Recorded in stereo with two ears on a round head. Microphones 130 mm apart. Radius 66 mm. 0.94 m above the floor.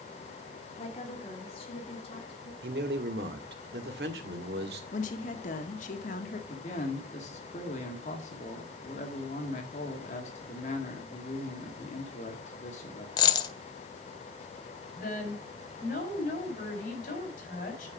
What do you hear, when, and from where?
0.8 s a woman speaking: 40° left (ahead or behind), 3 m
2.6 s a man speaking: 75° right (ahead or behind), 2.0 m
4.9 s a woman speaking: 55° left (ahead or behind), 1.3 m
6.5 s a man speaking: 50° left (ahead or behind), 1.6 m
13.2 s a dropped coin: 30° left (ahead or behind), 0.9 m
14.9 s a woman speaking: 55° left (ahead or behind), 4.5 m